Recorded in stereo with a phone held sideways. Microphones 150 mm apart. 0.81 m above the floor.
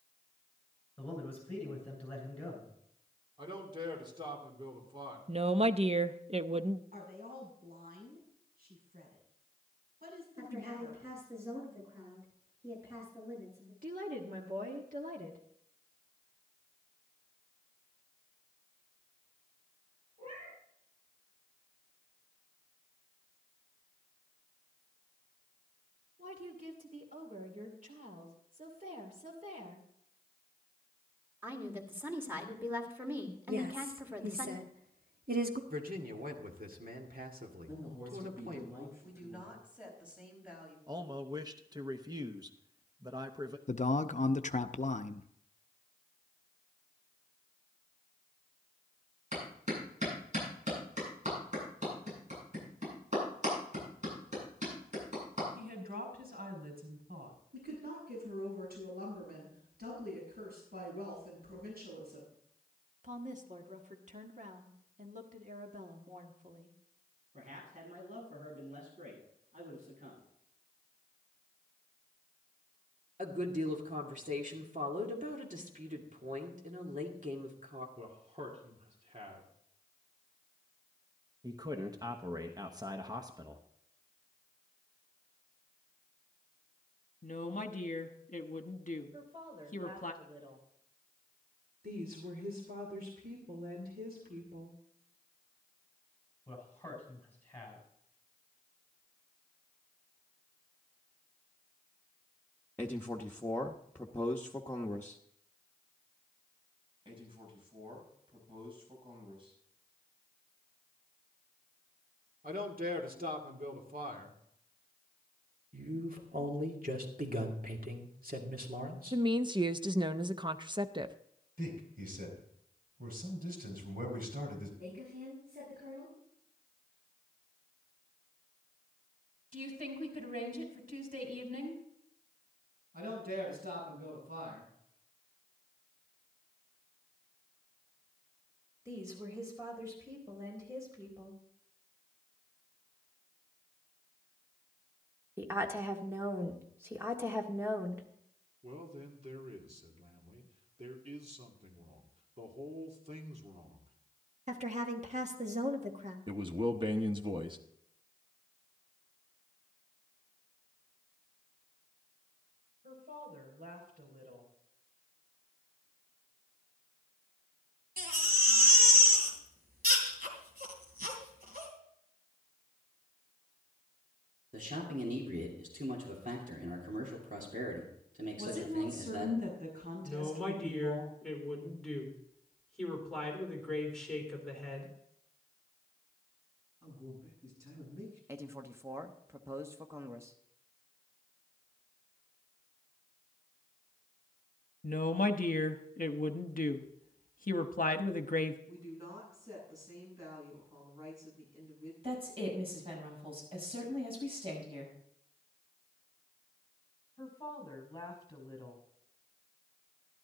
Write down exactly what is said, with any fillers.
The woman was pleading with them to let him go. I don't dare to stop and build a fire. No, my dear, it wouldn't. Are they all blind? She fretted. What is the After matter? Having passed the zone of the crowd, he had passed the limits of the... Delighted, my boy, delighted. Why do you give to the ogre your child, so fair, so fair? I knew that the sunny side would be left for me, and yes, the cats prefer the sunny. It is good. Virginia went with this man passively, to an appointment. We do not set the same value. Alma wished to refuse, but I prevailed. The dog on the trap line. He had dropped his eyelids in thought. We could not give her over to a lumberman, doubly accursed by wealth and provincialism. Upon this, Lord Rufford turned round and looked at Arabella mournfully. Perhaps had my love for her been less great, I would have succumbed. A good deal of conversation followed about a disputed point in a late game of cock. What a heart he must have. He couldn't operate outside a hospital. No, my dear, it wouldn't do. Her father he replied a little. These were his father's people and his people. What a heart he must have. eighteen forty-four, proposed for Congress. eighteen forty-four, proposed for Congress. I don't dare to stop and build a fire. You've only just begun painting, said Miss Lawrence. The means used is known as a contraceptive. Think, he said. We're some distance from where we started this. Think of him, said the colonel. Do you think we could arrange it for Tuesday evening? I don't dare to stop and build a fire. These were his father's people and his people. He ought to have known. He ought to have known. Well, then there is, said Lamley. There is something wrong. The whole thing's wrong. After having passed the zone of the crowd. It was Will Banion's voice. Her father laughed a little. The shopping inebriate is too much of a factor in our commercial prosperity to make Was such a thing as that. that the contest no, my dear, it wouldn't do. He replied with a grave shake of the head. I'm going back this time and make. eighteen forty-four, proposed for Congress. No, my dear, it wouldn't do. He replied with a grave... We do not set the same value upon the rights of the individual. That's it, Missus Van Ruffles, as certainly as we stand here. Her father laughed a little.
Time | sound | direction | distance
1.0 | a man speaking | 10° left (ahead or behind) | 8 m
3.4 | a man speaking | 30° right (ahead or behind) | 3 m
5.3 | a woman speaking | 40° right (ahead or behind) | 0.5 m
6.9 | a woman speaking | 75° right (ahead or behind) | 6 m
10.4 | a woman speaking | 20° right (ahead or behind) | 9.5 m
13.8 | a woman speaking | 60° right (ahead or behind) | 1.3 m
20.2 | a cat meowing | 40° right (ahead or behind) | 8.5 m
26.2 | a woman speaking | 60° right (ahead or behind) | 2.5 m
31.4 | a woman speaking | 15° right (ahead or behind) | 2.0 m
33.5 | a woman speaking | 75° right (ahead or behind) | 1.4 m
35.7 | a man speaking | 70° right (ahead or behind) | 1.8 m
37.7 | a woman speaking | 20° right (ahead or behind) | 9 m
39.0 | a woman speaking | 5° right (ahead or behind) | 5 m
40.9 | a man speaking | 25° right (ahead or behind) | 0.9 m
43.7 | a man speaking | 50° left (ahead or behind) | 0.5 m
49.3 | a clap | 50° right (ahead or behind) | 8 m
55.5 | a woman speaking | 75° right (ahead or behind) | 5 m
57.5 | a woman speaking | 75° right (ahead or behind) | 7.5 m
63.0 | a woman speaking | 55° right (ahead or behind) | 1.6 m
67.3 | a man speaking | 50° right (ahead or behind) | 9 m
73.2 | a woman speaking | 55° right (ahead or behind) | 2 m
78.0 | a man speaking | 45° right (ahead or behind) | 1.8 m
81.4 | a man speaking | 25° right (ahead or behind) | 1.0 m
87.2 | a woman speaking | 55° left (ahead or behind) | 1.2 m
89.1 | a woman speaking | 35° right (ahead or behind) | 4 m
91.8 | a woman speaking | 80° right | 2.5 m
96.5 | a man speaking | 10° left (ahead or behind) | 5 m
102.8 | a man speaking | 15° left (ahead or behind) | 0.8 m
107.0 | a man speaking | 35° right (ahead or behind) | 5.5 m
112.4 | a man speaking | 70° right (ahead or behind) | 1.8 m
115.7 | a man speaking | 70° right (ahead or behind) | 2 m
119.1 | a woman speaking | 30° right (ahead or behind) | 0.5 m
121.6 | a man speaking | 70° right (ahead or behind) | 4.5 m
124.8 | a woman speaking | 80° right | 6.5 m
129.5 | a woman speaking | 65° right (ahead or behind) | 3.5 m
132.9 | a man speaking | 75° right (ahead or behind) | 7 m
138.8 | a woman speaking | 20° right (ahead or behind) | 4 m
145.4 | a woman speaking | 15° right (ahead or behind) | 1.5 m
148.6 | a man speaking | 45° right (ahead or behind) | 2 m
154.5 | a woman speaking | 50° right (ahead or behind) | 1.6 m
156.3 | a man speaking | 30° right (ahead or behind) | 1.1 m
162.8 | a woman speaking | 70° right (ahead or behind) | 5 m
168.0 | a baby crying | 75° right (ahead or behind) | 3 m
174.5 | a man speaking | 60° right (ahead or behind) | 2.5 m
178.4 | a woman speaking | 60° right (ahead or behind) | 5.5 m
180.0 | a woman speaking | 5° left (ahead or behind) | 3 m
186.8 | a man speaking | 20° right (ahead or behind) | 8 m
188.3 | a man speaking | 15° right (ahead or behind) | 1.1 m
194.8 | a woman speaking | 60° left (ahead or behind) | 0.9 m
198.7 | a woman speaking | 20° right (ahead or behind) | 7.5 m
202.0 | a woman speaking | 35° right (ahead or behind) | 6.5 m
207.2 | a woman speaking | 20° left (ahead or behind) | 4.5 m